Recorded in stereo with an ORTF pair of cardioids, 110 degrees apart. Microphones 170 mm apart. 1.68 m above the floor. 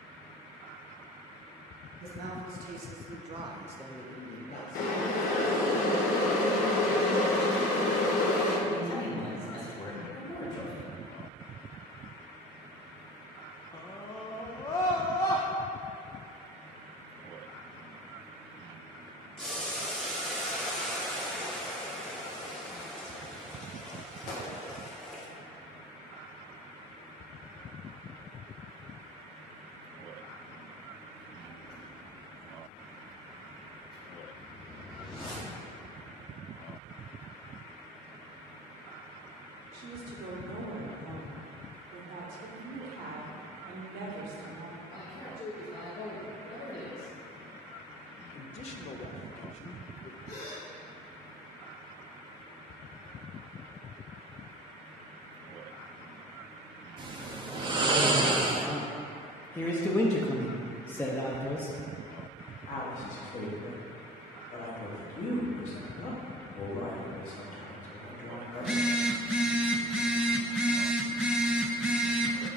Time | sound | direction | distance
2.0 | a man speaking | 70° right | 1.8 m
4.8 | boiling | 60° left | 1.0 m
8.7 | a man speaking | 35° left | 2.0 m
13.7 | a scream | 25° left | 0.7 m
19.4 | boiling | 5° left | 1.1 m
24.3 | a gunshot | 70° left | 1.5 m
31.2 | a child speaking | 30° left | 1.5 m
34.2 | a whoosh | 25° left | 1.3 m
39.7 | a woman speaking | 70° right | 1.3 m
44.9 | a man speaking | 55° left | 1.5 m
48.3 | a man speaking | 40° left | 0.7 m
50.3 | a gasp | 30° left | 2 m
57.0 | snoring | 25° right | 0.8 m
58.6 | a man speaking | 15° left | 0.9 m
62.7 | a woman speaking | 45° left | 1.7 m
68.5 | a phone buzzing | 5° right | 0.6 m